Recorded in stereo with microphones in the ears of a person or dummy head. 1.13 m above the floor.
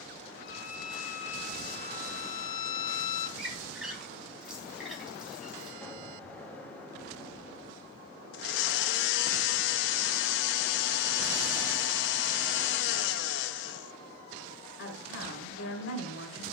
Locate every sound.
0.4 s a violin: 50° left (ahead or behind), 3 m
3.4 s a squeak: centre (ahead or behind), 3.5 m
5.8 s an explosion: 10° left (ahead or behind), 2.5 m
8.3 s a blender: 70° left (ahead or behind), 0.8 m
14.8 s a woman speaking: 85° left, 4 m